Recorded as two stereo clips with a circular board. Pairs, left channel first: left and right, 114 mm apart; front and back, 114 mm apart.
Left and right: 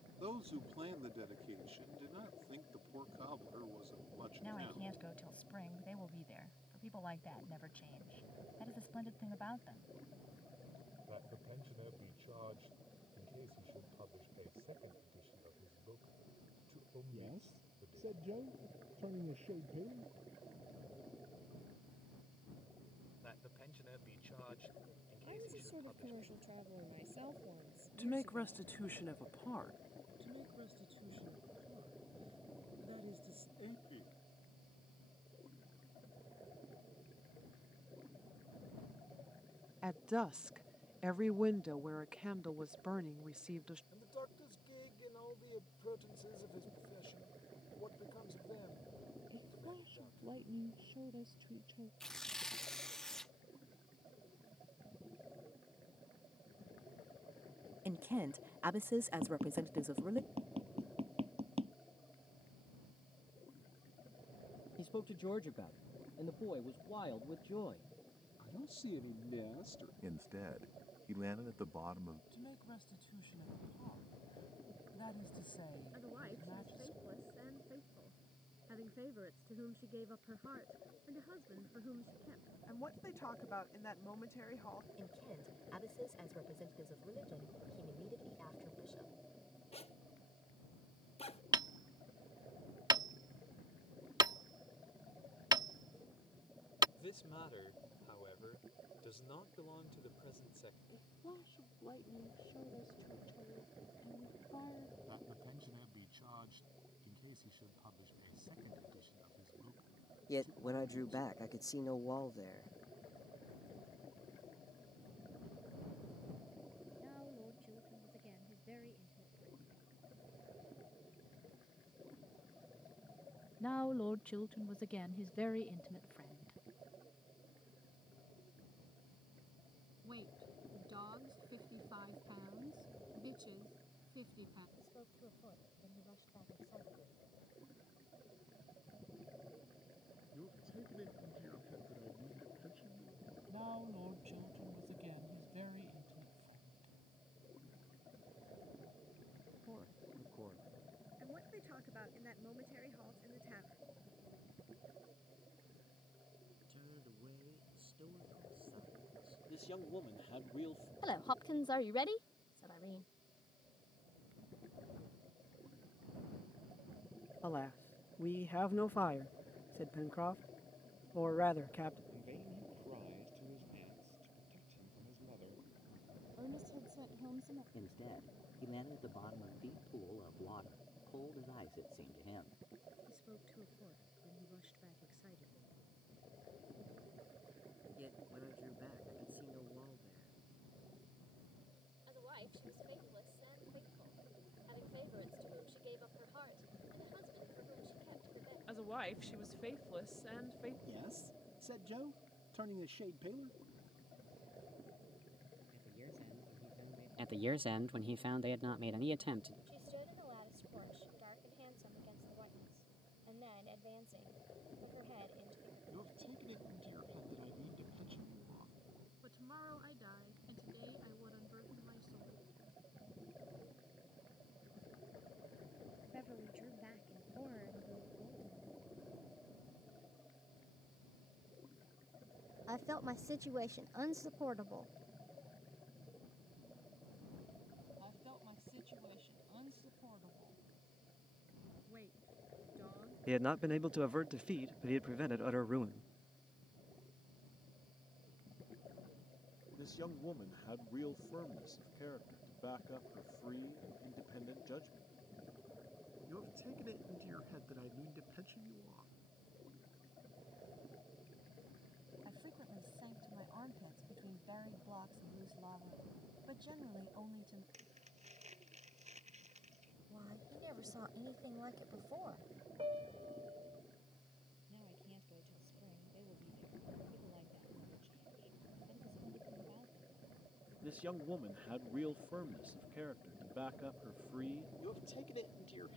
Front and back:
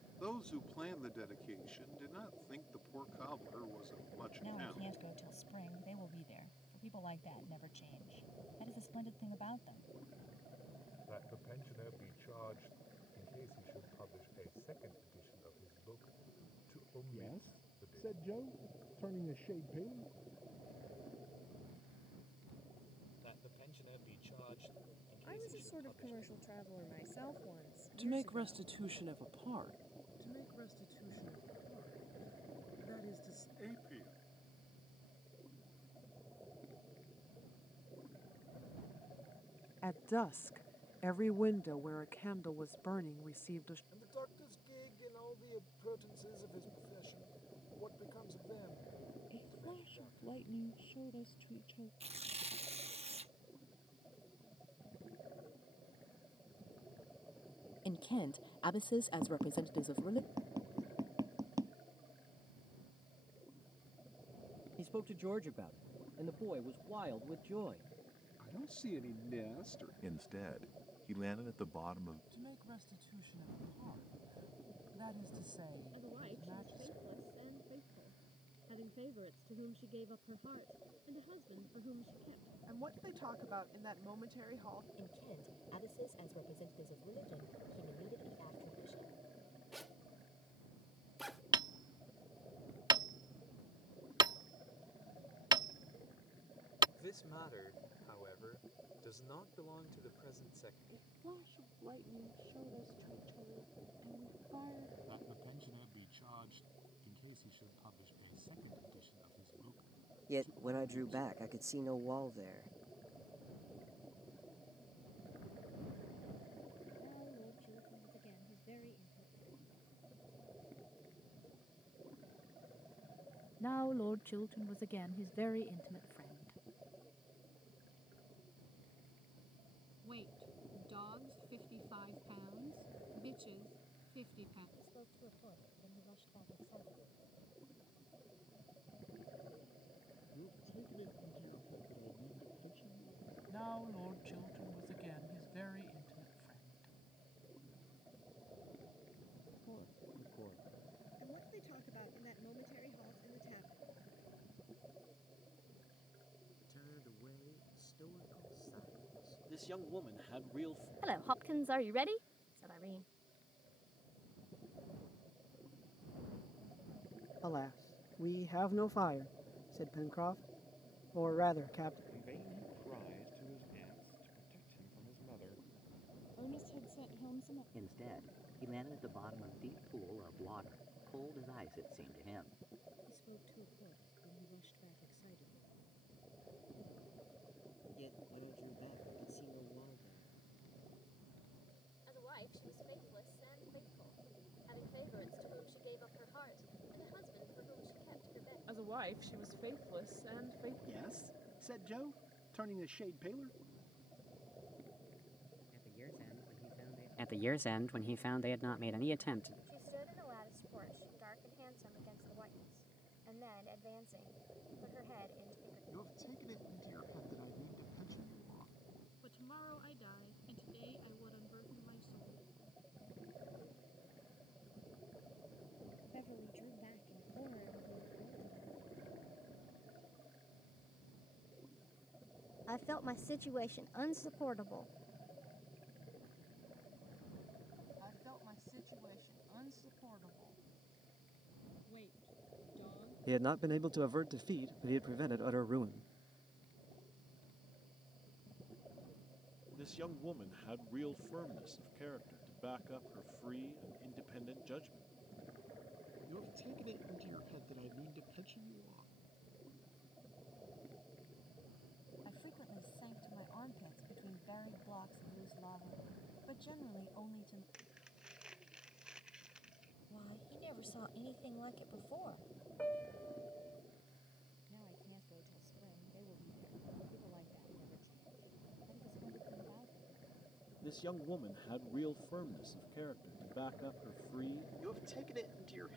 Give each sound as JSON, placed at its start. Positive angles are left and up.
{"t": 0.2, "sound": "a man speaking", "azimuth_deg": -80}
{"t": 4.4, "sound": "a woman speaking", "azimuth_deg": 10}
{"t": 11.1, "sound": "a man speaking", "azimuth_deg": -65}
{"t": 17.1, "sound": "a man speaking", "azimuth_deg": -75}
{"t": 23.2, "sound": "a man speaking", "azimuth_deg": 10}
{"t": 25.2, "sound": "a woman speaking", "azimuth_deg": -65}
{"t": 28.0, "sound": "a woman speaking", "azimuth_deg": 160}
{"t": 30.2, "sound": "a woman speaking", "azimuth_deg": -55}
{"t": 33.6, "sound": "a man speaking", "azimuth_deg": 90}
{"t": 39.8, "sound": "a woman speaking", "azimuth_deg": -20}
{"t": 43.9, "sound": "a man speaking", "azimuth_deg": 50}
{"t": 49.3, "sound": "a woman speaking", "azimuth_deg": -40}
{"t": 52.0, "sound": "tearing paper", "azimuth_deg": 175}
{"t": 57.9, "sound": "a woman speaking", "azimuth_deg": -25}
{"t": 59.2, "sound": "tapping", "azimuth_deg": -120}
{"t": 64.8, "sound": "a man speaking", "azimuth_deg": 115}
{"t": 68.4, "sound": "a man speaking", "azimuth_deg": 80}
{"t": 70.0, "sound": "a man speaking", "azimuth_deg": -80}
{"t": 72.3, "sound": "a woman speaking", "azimuth_deg": 135}
{"t": 75.9, "sound": "a woman speaking", "azimuth_deg": -160}
{"t": 82.7, "sound": "a woman speaking", "azimuth_deg": 150}
{"t": 85.0, "sound": "a woman speaking", "azimuth_deg": 5}
{"t": 89.7, "sound": "a zipper", "azimuth_deg": 90}
{"t": 91.5, "sound": "hammering", "azimuth_deg": -135}
{"t": 97.0, "sound": "a man speaking", "azimuth_deg": 55}
{"t": 100.9, "sound": "a woman speaking", "azimuth_deg": 135}
{"t": 105.1, "sound": "a man speaking", "azimuth_deg": -135}
{"t": 110.3, "sound": "a man speaking", "azimuth_deg": 130}
{"t": 117.0, "sound": "a woman speaking", "azimuth_deg": -5}
{"t": 123.6, "sound": "a woman speaking", "azimuth_deg": 30}
{"t": 130.0, "sound": "a woman speaking", "azimuth_deg": -140}
{"t": 134.8, "sound": "a woman speaking", "azimuth_deg": 35}
{"t": 140.3, "sound": "a man speaking", "azimuth_deg": -5}
{"t": 143.5, "sound": "a woman speaking", "azimuth_deg": -85}
{"t": 149.7, "sound": "a man speaking", "azimuth_deg": -10}
{"t": 151.2, "sound": "a woman speaking", "azimuth_deg": -15}
{"t": 156.7, "sound": "a woman speaking", "azimuth_deg": -55}
{"t": 159.5, "sound": "a man speaking", "azimuth_deg": 90}
{"t": 161.0, "sound": "a woman speaking", "azimuth_deg": 115}
{"t": 167.4, "sound": "a man speaking", "azimuth_deg": 35}
{"t": 172.1, "sound": "a man speaking", "azimuth_deg": -75}
{"t": 176.4, "sound": "a woman speaking", "azimuth_deg": -35}
{"t": 177.7, "sound": "a man speaking", "azimuth_deg": 100}
{"t": 183.1, "sound": "a woman speaking", "azimuth_deg": -5}
{"t": 188.0, "sound": "a man speaking", "azimuth_deg": -15}
{"t": 192.1, "sound": "a woman speaking", "azimuth_deg": -50}
{"t": 198.7, "sound": "a woman speaking", "azimuth_deg": 175}
{"t": 200.9, "sound": "a man speaking", "azimuth_deg": -100}
{"t": 205.7, "sound": "a man speaking", "azimuth_deg": -70}
{"t": 207.2, "sound": "a man speaking", "azimuth_deg": -65}
{"t": 209.7, "sound": "a woman speaking", "azimuth_deg": -110}
{"t": 215.9, "sound": "a man speaking", "azimuth_deg": -60}
{"t": 219.2, "sound": "a woman speaking", "azimuth_deg": -35}
{"t": 226.1, "sound": "a woman speaking", "azimuth_deg": -5}
{"t": 232.7, "sound": "a woman speaking", "azimuth_deg": -50}
{"t": 238.0, "sound": "a woman speaking", "azimuth_deg": -120}
{"t": 241.9, "sound": "a woman speaking", "azimuth_deg": -20}
{"t": 243.3, "sound": "a man speaking", "azimuth_deg": -165}
{"t": 249.8, "sound": "a man speaking", "azimuth_deg": 100}
{"t": 256.3, "sound": "a man speaking", "azimuth_deg": -160}
{"t": 262.2, "sound": "a woman speaking", "azimuth_deg": -45}
{"t": 267.7, "sound": "crumpling", "azimuth_deg": -95}
{"t": 270.1, "sound": "a woman speaking", "azimuth_deg": -35}
{"t": 272.8, "sound": "a piano", "azimuth_deg": -75}
{"t": 274.7, "sound": "a woman speaking", "azimuth_deg": -115}
{"t": 280.8, "sound": "a man speaking", "azimuth_deg": -20}
{"t": 284.8, "sound": "a man speaking", "azimuth_deg": 95}